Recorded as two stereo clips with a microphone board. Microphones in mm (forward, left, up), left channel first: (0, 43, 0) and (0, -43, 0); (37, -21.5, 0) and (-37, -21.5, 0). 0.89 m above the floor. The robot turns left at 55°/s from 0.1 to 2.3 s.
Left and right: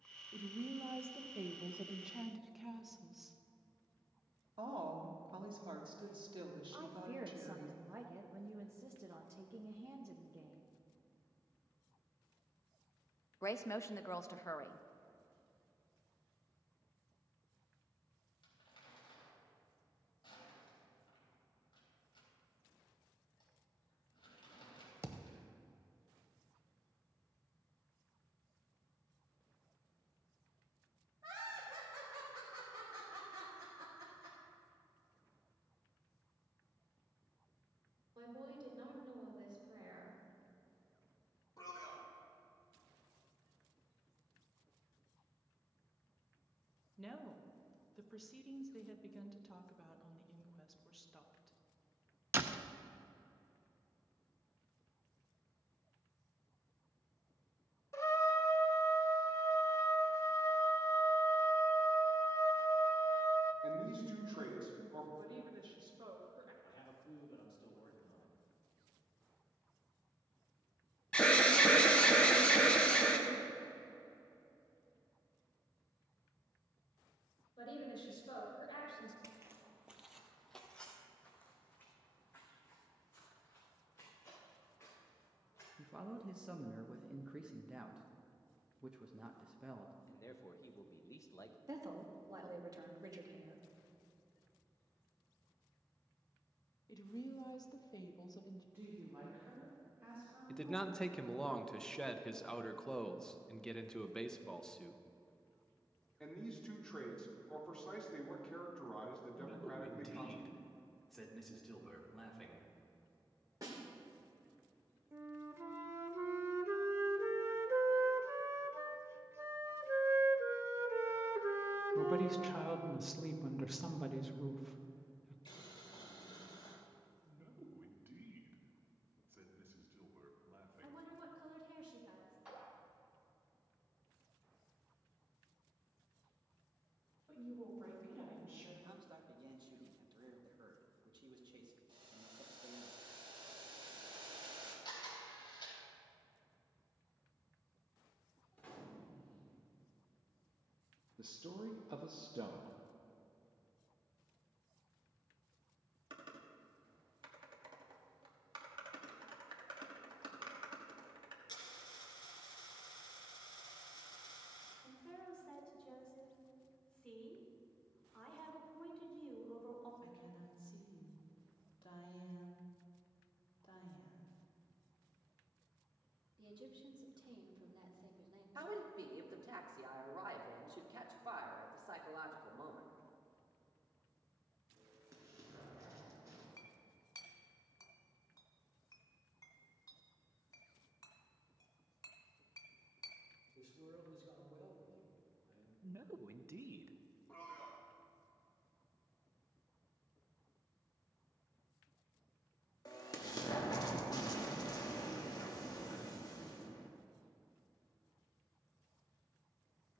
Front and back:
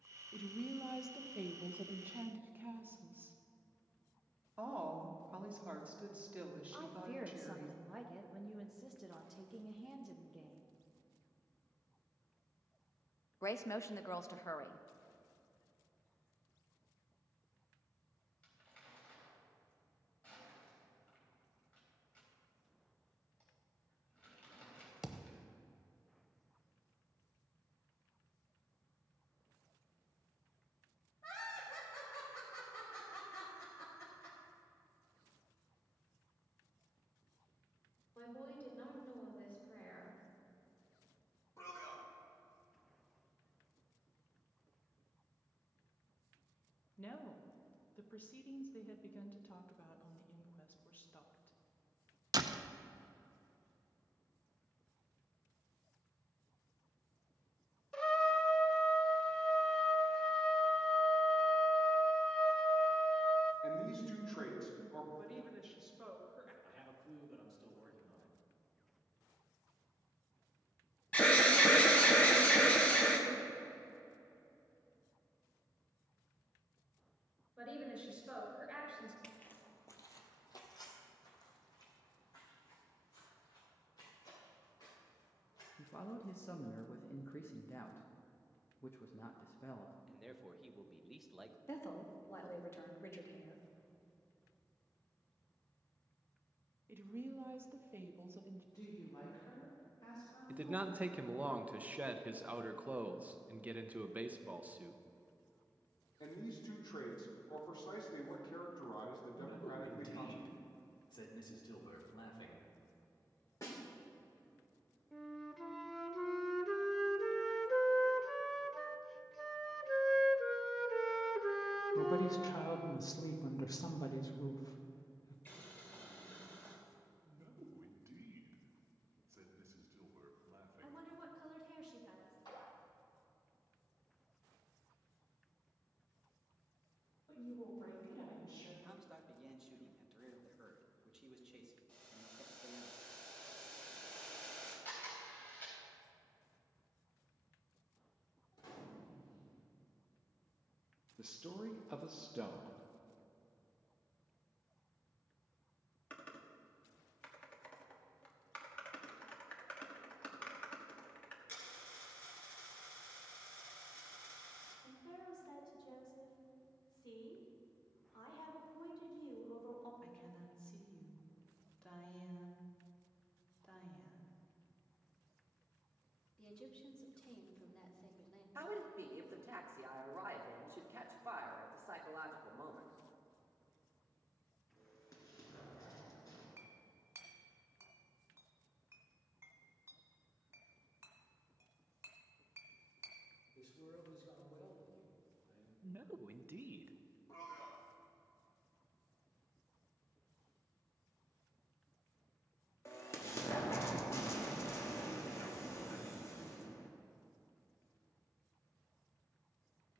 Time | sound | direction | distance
0.3 | a woman speaking | 65° right | 0.7 m
4.6 | a woman speaking | 110° right | 1.6 m
6.7 | a woman speaking | 95° right | 0.8 m
13.4 | a woman speaking | 40° left | 0.5 m
18.4 | crumpling | 75° left | 3.5 m
25.0 | a thud | 100° right | 0.7 m
31.2 | laughter | 45° right | 1.8 m
38.1 | a woman speaking | 65° right | 3 m
41.6 | a man speaking | 50° left | 3 m
47.0 | a woman speaking | straight ahead | 0.9 m
52.3 | a door slam | 150° right | 0.5 m
57.9 | a trumpet | 70° left | 0.6 m
63.6 | a man speaking | 80° right | 2.5 m
65.2 | a woman speaking | 100° right | 1.7 m
66.6 | a man speaking | 90° left | 2 m
71.1 | an alarm | 35° left | 1.2 m
77.6 | a woman speaking | 100° left | 3.5 m
79.2 | footsteps | 70° right | 1.1 m
85.8 | a man speaking | 20° right | 0.7 m
90.1 | a man speaking | 95° left | 0.8 m
91.7 | a woman speaking | 50° right | 1.4 m
96.9 | a woman speaking | 125° left | 0.9 m
98.7 | a woman speaking | 25° right | 2.5 m
100.5 | a man speaking | 165° left | 0.6 m
106.2 | a man speaking | 10° left | 2.0 m
109.3 | a man speaking | straight ahead | 2 m
113.6 | a snare drum | 45° right | 3 m
115.1 | a flute | 85° right | 0.6 m
122.0 | a woman speaking | 5° right | 0.9 m
125.5 | boiling | 65° left | 2 m
127.2 | a man speaking | 145° right | 1.4 m
130.8 | a woman speaking | 100° right | 1.5 m
132.4 | a clap | 10° right | 4.5 m
137.3 | a woman speaking | 25° right | 5 m
138.8 | a man speaking | 100° right | 1.4 m
141.9 | boiling | 70° right | 2.5 m
144.8 | a camera shutter | 65° left | 4 m
148.5 | a gunshot | 20° left | 2 m
151.2 | a man speaking | 105° right | 0.7 m
156.1 | typing on a keyboard | 70° right | 1.3 m
161.5 | a dropped coin | 65° left | 3 m
164.8 | a woman speaking | 10° left | 2.5 m
170.0 | a woman speaking | 75° left | 1.9 m
176.4 | a woman speaking | 75° right | 1.6 m
178.6 | a woman speaking | 125° right | 1.7 m
184.8 | an explosion | 35° right | 2.5 m
186.6 | a clink | 130° left | 1.6 m
193.6 | a man speaking | 40° right | 3 m
195.8 | a man speaking | 135° right | 0.6 m
197.3 | a man speaking | 25° left | 1.2 m
202.8 | an explosion | 50° left | 1.2 m